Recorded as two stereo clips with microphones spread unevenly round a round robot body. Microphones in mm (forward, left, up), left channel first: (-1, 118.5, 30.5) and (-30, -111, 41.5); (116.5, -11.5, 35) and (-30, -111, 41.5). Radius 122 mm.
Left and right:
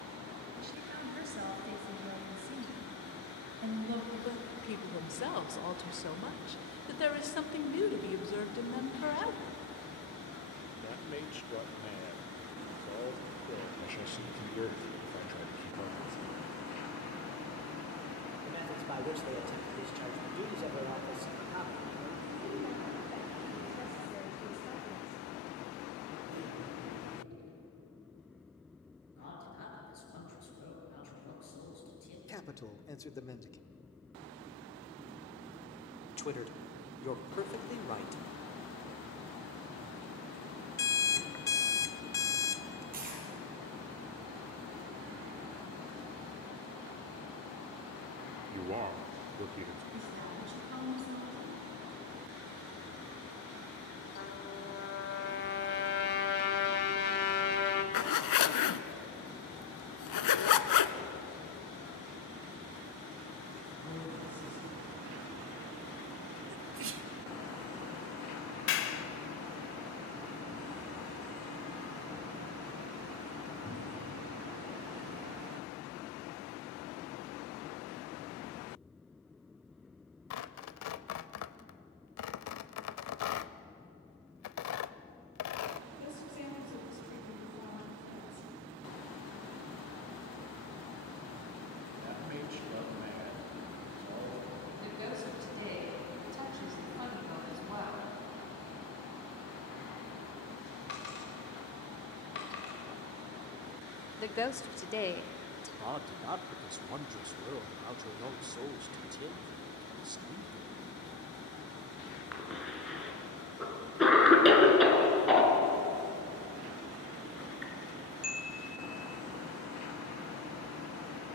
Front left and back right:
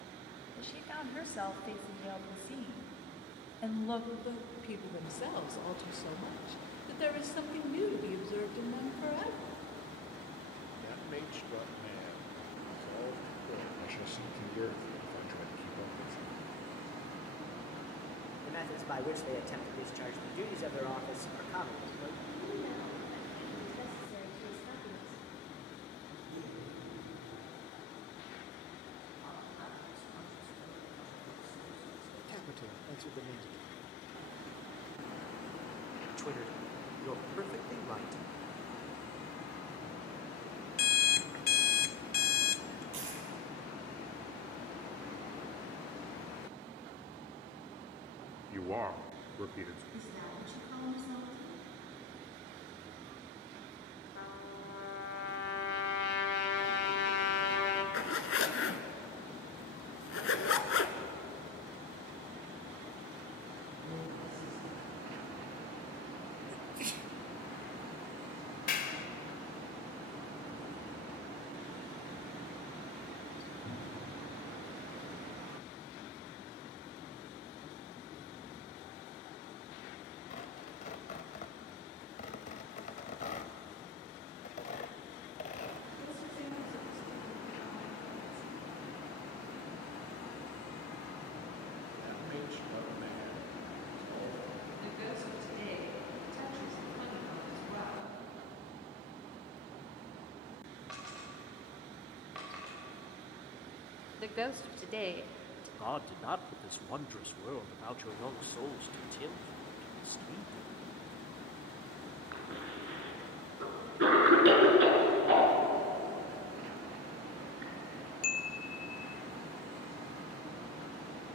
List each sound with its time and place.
0.6 s a woman speaking: 45° right, 3 m
4.2 s a woman speaking: 65° left, 1.4 m
10.8 s a man speaking: 35° left, 1.1 m
13.8 s a man speaking: 40° left, 2 m
18.4 s a man speaking: 35° right, 1.8 m
22.2 s a woman speaking: 5° left, 2.5 m
26.3 s cutlery clinking: 150° right, 8 m
29.2 s a man speaking: 80° left, 9 m
32.3 s a man speaking: 30° left, 1.0 m
36.1 s a man speaking: 120° left, 1.3 m
40.8 s an alarm clock: 10° left, 0.7 m
42.9 s a dropped coin: 150° right, 4.5 m
48.5 s a man speaking: 80° right, 0.8 m
49.9 s a woman speaking: 135° right, 5 m
54.1 s a trumpet: 40° left, 2.5 m
57.9 s a zipper: 75° left, 1.0 m
63.8 s a man speaking: 165° left, 4.5 m
66.5 s a sneeze: 115° right, 1.2 m
68.7 s a clap: 65° left, 1.6 m
73.7 s a cupboard door: 10° right, 3.5 m
80.3 s tearing paper: 90° left, 0.8 m
86.0 s a woman speaking: 90° left, 9 m
92.0 s a man speaking: 145° right, 3.5 m
94.8 s a woman speaking: 170° right, 5 m
100.9 s a dropped coin: 130° left, 5.5 m
104.2 s a woman speaking: 135° left, 0.7 m
105.8 s a man speaking: 35° right, 0.8 m
112.3 s a cough: 175° left, 6 m
118.2 s a chime: 10° right, 0.6 m